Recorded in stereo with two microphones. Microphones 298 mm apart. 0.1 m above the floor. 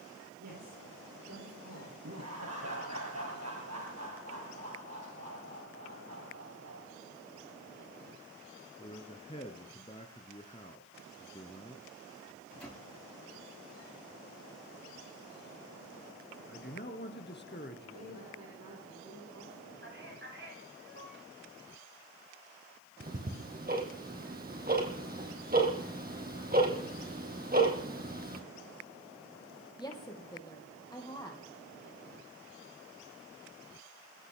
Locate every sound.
0.4 s a man speaking: 65° right (ahead or behind), 9 m
2.0 s laughter: 55° right (ahead or behind), 2 m
8.8 s a man speaking: 20° left (ahead or behind), 1.5 m
12.3 s a microwave: 5° left (ahead or behind), 7.5 m
16.5 s a man speaking: 35° left (ahead or behind), 1.8 m
17.9 s a woman speaking: 70° right (ahead or behind), 8.5 m
19.8 s a man speaking: 40° right (ahead or behind), 8.5 m
23.0 s ticking: 30° right (ahead or behind), 2.5 m
29.8 s a woman speaking: 15° left (ahead or behind), 3.5 m